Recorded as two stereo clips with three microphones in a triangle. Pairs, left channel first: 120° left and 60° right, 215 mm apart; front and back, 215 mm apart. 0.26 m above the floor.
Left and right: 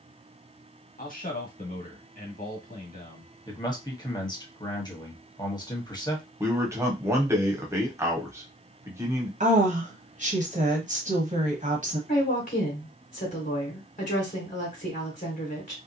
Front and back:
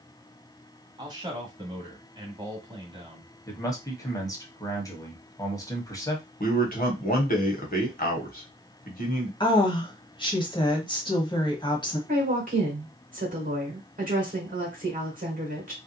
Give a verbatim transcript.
I'll shut off the motor and vol plane down. It must be commenced gradually, almost imperceptibly. We were to hunt one day of eight hours, beginning... Ah, she said, still very absent. Pray walk in, said the lawyer, addressing Alexey Alexandrovitch,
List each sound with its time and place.
1.0 s a man speaking: 120° left, 1.6 m
3.5 s a man speaking: 60° left, 1.1 m
6.4 s a man speaking: 10° left, 1.2 m
9.4 s a woman speaking: 50° right, 1.2 m
12.1 s a woman speaking: 155° left, 1.5 m